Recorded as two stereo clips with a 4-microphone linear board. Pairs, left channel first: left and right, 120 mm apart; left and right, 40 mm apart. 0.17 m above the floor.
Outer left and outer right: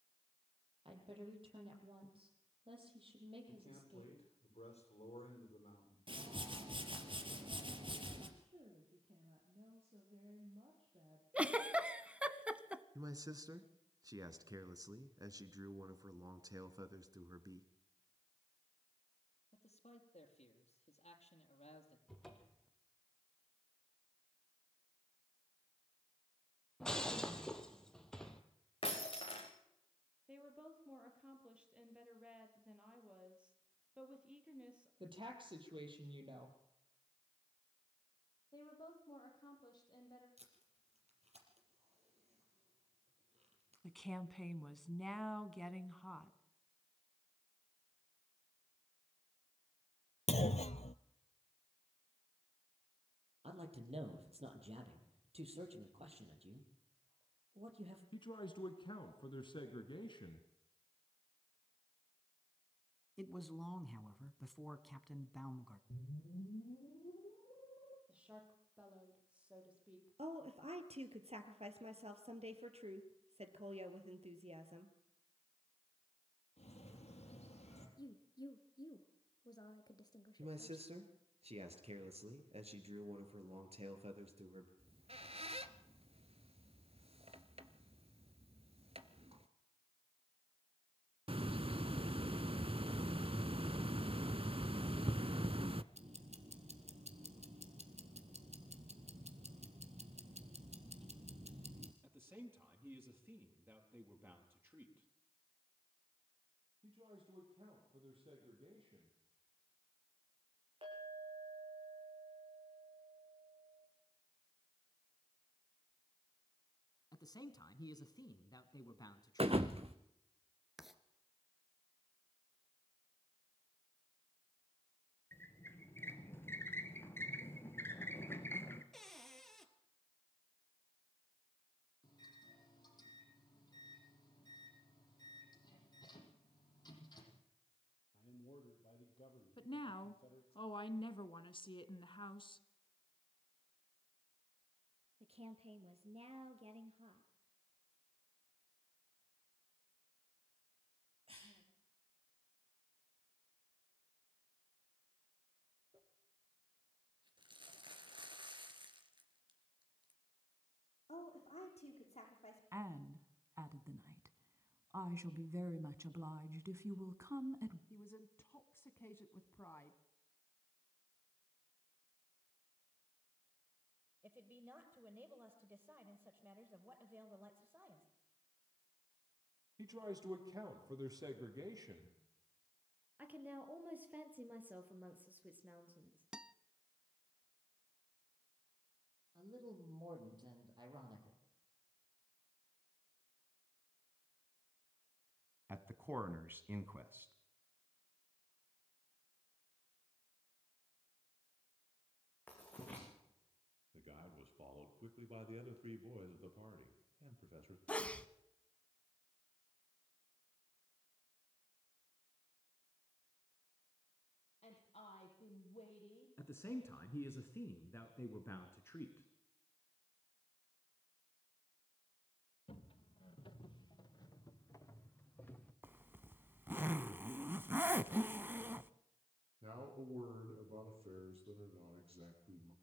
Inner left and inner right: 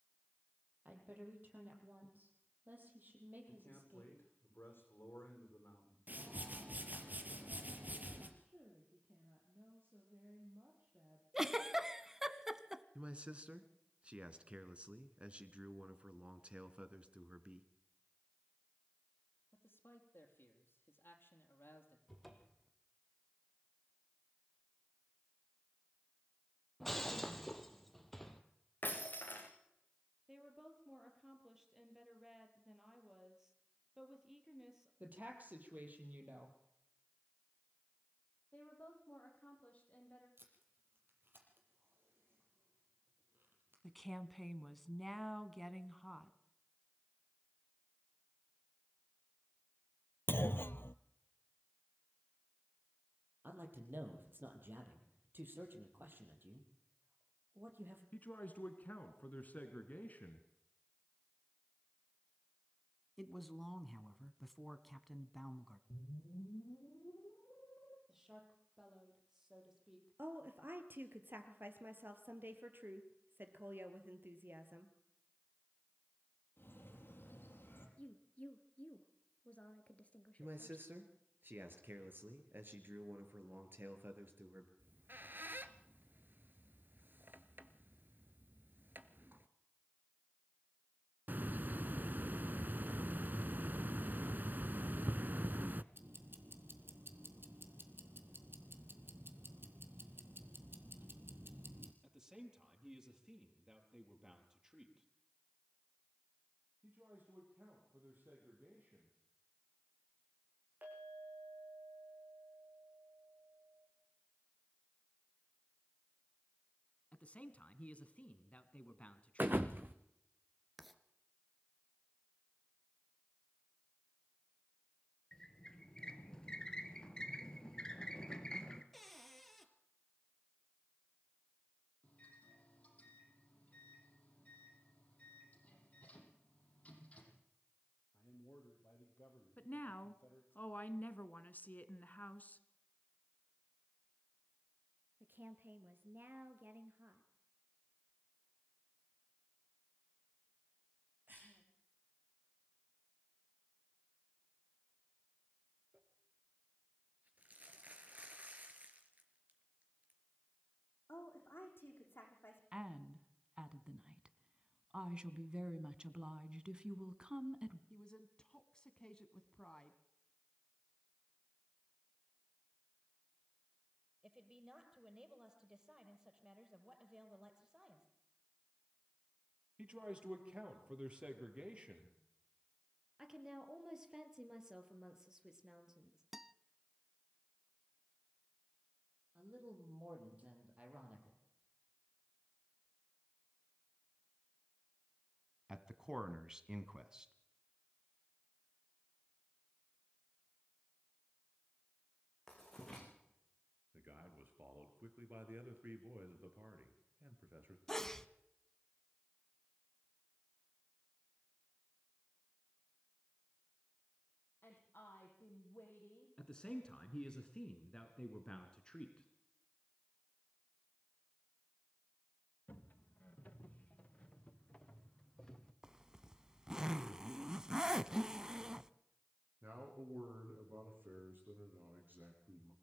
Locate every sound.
0.8 s a woman speaking: 50° right (ahead or behind), 7.5 m
3.5 s a man speaking: 70° left (ahead or behind), 9 m
6.1 s a whoosh: 50° right (ahead or behind), 4 m
8.4 s a woman speaking: 55° right (ahead or behind), 6 m
11.3 s a giggle: 10° right (ahead or behind), 1.1 m
12.9 s a man speaking: 35° right (ahead or behind), 1.9 m
19.5 s a man speaking: 75° left (ahead or behind), 4 m
22.1 s a cupboard door: 5° left (ahead or behind), 3 m
26.8 s breaking glass: 5° left (ahead or behind), 2.5 m
28.8 s breaking glass: 55° left (ahead or behind), 6 m
30.3 s a woman speaking: 10° right (ahead or behind), 4.5 m
35.0 s a woman speaking: 45° right (ahead or behind), 5 m
38.5 s a woman speaking: 40° left (ahead or behind), 8 m
40.4 s tape being pulled: 70° right (ahead or behind), 5.5 m
43.8 s a woman speaking: centre (ahead or behind), 1.4 m
50.3 s a clunk: 80° left, 0.9 m
53.4 s a man speaking: 65° right (ahead or behind), 5 m
58.1 s a man speaking: 45° left (ahead or behind), 2 m
63.2 s a man speaking: centre (ahead or behind), 1.1 m
65.9 s a whoosh: 70° left (ahead or behind), 5 m
68.1 s a woman speaking: 10° right (ahead or behind), 7 m
70.2 s a woman speaking: 65° right (ahead or behind), 3 m
76.6 s a bird: 70° left (ahead or behind), 5.5 m
78.0 s a woman speaking: 35° left (ahead or behind), 3 m
80.4 s a man speaking: 65° right (ahead or behind), 4 m
84.8 s a squeak: 60° right (ahead or behind), 1.4 m
91.3 s a hiss: 55° right (ahead or behind), 0.8 m
95.9 s ticking: 75° right (ahead or behind), 2.5 m
102.0 s a man speaking: 20° right (ahead or behind), 5 m
106.8 s a man speaking: 55° right (ahead or behind), 6 m
110.8 s a clink: 50° right (ahead or behind), 9 m
117.1 s a man speaking: 35° left (ahead or behind), 1.6 m
119.4 s a thud: 60° right (ahead or behind), 1.8 m
120.8 s writing: 5° right (ahead or behind), 1.6 m
125.3 s a squeak: 20° left (ahead or behind), 2 m
128.9 s a cupboard door: 5° left (ahead or behind), 2 m
132.0 s a microwave: 40° left (ahead or behind), 5.5 m
138.1 s a man speaking: 55° left (ahead or behind), 6.5 m
139.6 s a woman speaking: 50° left (ahead or behind), 1.7 m
145.2 s a woman speaking: 65° right (ahead or behind), 2.5 m
151.3 s a cough: 55° right (ahead or behind), 9.5 m
155.9 s crumpling: 45° right (ahead or behind), 3 m
161.1 s a woman speaking: 70° left (ahead or behind), 7 m
162.7 s a woman speaking: 25° right (ahead or behind), 1.5 m
167.9 s a woman speaking: 20° left (ahead or behind), 1.4 m
174.2 s a woman speaking: 20° right (ahead or behind), 5.5 m
179.8 s a man speaking: 35° right (ahead or behind), 4.5 m
183.2 s a woman speaking: 15° right (ahead or behind), 3.5 m
186.3 s a guitar: 5° right (ahead or behind), 0.6 m
189.3 s a man speaking: 40° right (ahead or behind), 6 m
195.7 s a man speaking: 20° right (ahead or behind), 1.3 m
202.5 s writing: 15° left (ahead or behind), 9 m
203.9 s a man speaking: 65° right (ahead or behind), 3.5 m
207.9 s a sneeze: 10° left (ahead or behind), 1.4 m
214.6 s a woman speaking: 65° left (ahead or behind), 6 m
216.4 s a man speaking: 25° left (ahead or behind), 2 m
222.7 s footsteps: 55° left (ahead or behind), 3 m; by 225.7 s 10° left (ahead or behind), 2.5 m
225.8 s a zipper: 20° right (ahead or behind), 0.7 m
229.6 s a man speaking: 60° right (ahead or behind), 9 m